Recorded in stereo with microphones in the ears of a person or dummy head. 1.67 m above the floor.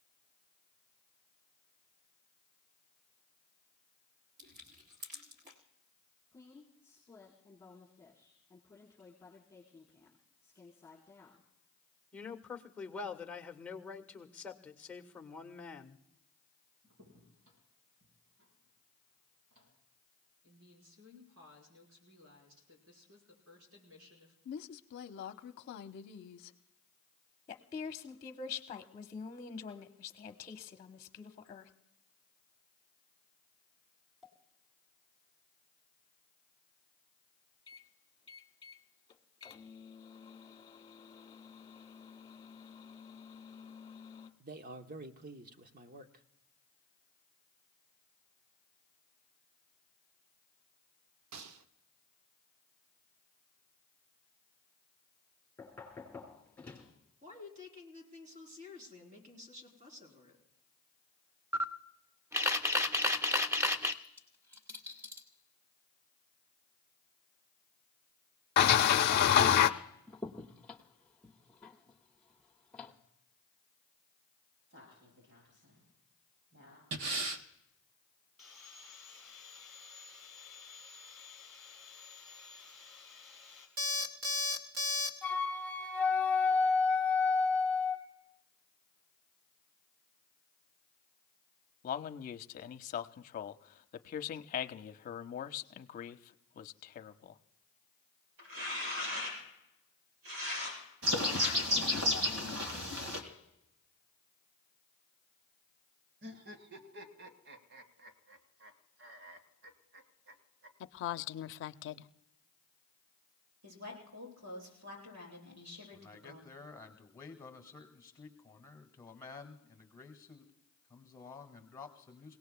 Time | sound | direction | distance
4.4 | crushing | 35° right (ahead or behind) | 2.0 m
6.3 | a woman speaking | 15° left (ahead or behind) | 4.5 m
12.1 | a man speaking | 10° left (ahead or behind) | 1.2 m
16.8 | a crack | 70° right (ahead or behind) | 5 m
20.4 | a woman speaking | 70° right (ahead or behind) | 5.5 m
24.4 | a woman speaking | 55° left (ahead or behind) | 0.9 m
27.5 | a woman speaking | 20° left (ahead or behind) | 1.2 m
34.2 | a pop | centre (ahead or behind) | 2.5 m
37.7 | a microwave | 20° left (ahead or behind) | 1.4 m
44.4 | a man speaking | 50° right (ahead or behind) | 1.1 m
51.3 | a gunshot | 80° right | 0.8 m
55.6 | knocking | 10° left (ahead or behind) | 5 m
57.2 | a woman speaking | 40° right (ahead or behind) | 4 m
61.5 | a camera shutter | 10° right (ahead or behind) | 0.6 m
64.0 | a dropped coin | 15° right (ahead or behind) | 1.4 m
68.6 | a sliding door | 50° left (ahead or behind) | 0.7 m
70.1 | a crack | 5° left (ahead or behind) | 1.3 m
74.7 | a woman speaking | 60° right (ahead or behind) | 8.5 m
76.9 | breathing | 55° right (ahead or behind) | 0.8 m
78.4 | sawing | centre (ahead or behind) | 3.5 m
83.8 | an alarm clock | 45° right (ahead or behind) | 1.0 m
85.2 | a flute | 5° left (ahead or behind) | 3.5 m
91.8 | a man speaking | 40° left (ahead or behind) | 0.9 m
98.4 | tearing paper | 75° right (ahead or behind) | 7 m
101.0 | a bird | 60° right (ahead or behind) | 2 m
106.2 | laughter | 60° right (ahead or behind) | 1.7 m
110.8 | a woman speaking | 65° left (ahead or behind) | 0.6 m
113.6 | a woman speaking | 75° right (ahead or behind) | 7.5 m
115.9 | a man speaking | 20° left (ahead or behind) | 2 m